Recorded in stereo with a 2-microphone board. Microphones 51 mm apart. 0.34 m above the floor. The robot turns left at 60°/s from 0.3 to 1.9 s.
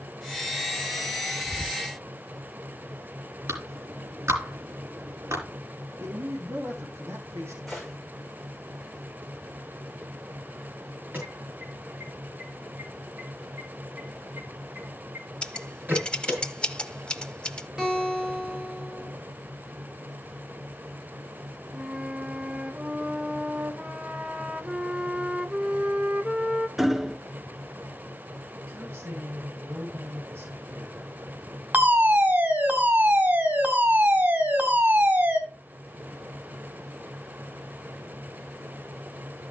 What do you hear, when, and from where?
1.5 s whispering: 55° right (ahead or behind), 3.5 m; by 1.9 s 70° right (ahead or behind), 3.5 m
3.5 s a clap: 75° right (ahead or behind), 4 m
6.0 s a man speaking: 65° right (ahead or behind), 3.5 m
7.7 s a gunshot: 5° right (ahead or behind), 5.5 m
11.1 s an alarm: 40° right (ahead or behind), 6.5 m
15.4 s scissors: 20° left (ahead or behind), 0.8 m
17.8 s a guitar: 10° right (ahead or behind), 6.5 m
21.7 s a flute: 25° right (ahead or behind), 0.9 m
26.8 s hammering: 5° right (ahead or behind), 0.7 m
28.7 s a woman speaking: 55° right (ahead or behind), 5.5 m
31.7 s a fire alarm: 40° right (ahead or behind), 2.5 m